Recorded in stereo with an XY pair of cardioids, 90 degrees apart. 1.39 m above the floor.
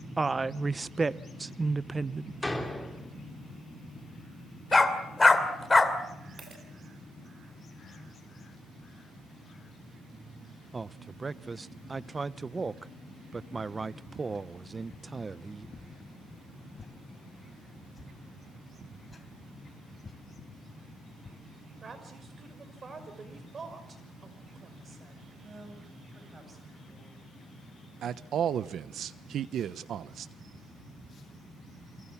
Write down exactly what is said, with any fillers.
I respect independence. After breakfast, I tried to walk, but my right paw was entirely... Perhaps he's good of a father than he thought. Oh, goodness sake. No, perhaps. At all events, he is honest.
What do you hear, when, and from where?
0.2 s a woman speaking: 25° right, 0.8 m
2.4 s a door slam: 10° left, 3.5 m
4.7 s a dog barking: 25° left, 2.5 m
6.4 s a dropped coin: 40° right, 5 m
10.7 s a man speaking: 30° right, 0.8 m
15.8 s a whoosh: 35° left, 3 m
21.8 s a woman speaking: 40° right, 5.5 m
25.4 s a woman speaking: 35° right, 8.5 m
28.0 s a man speaking: 70° right, 1.1 m